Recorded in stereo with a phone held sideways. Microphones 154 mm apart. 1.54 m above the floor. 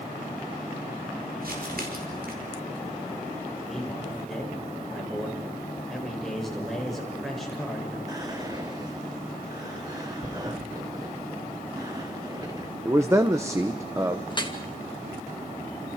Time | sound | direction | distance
1.4 | crumpling | 75° right (ahead or behind) | 5 m
3.7 | a man speaking | centre (ahead or behind) | 8.5 m
8.1 | whispering | 25° right (ahead or behind) | 1.4 m
12.8 | a man speaking | 20° right (ahead or behind) | 1.1 m
14.3 | dripping | 30° left (ahead or behind) | 2.0 m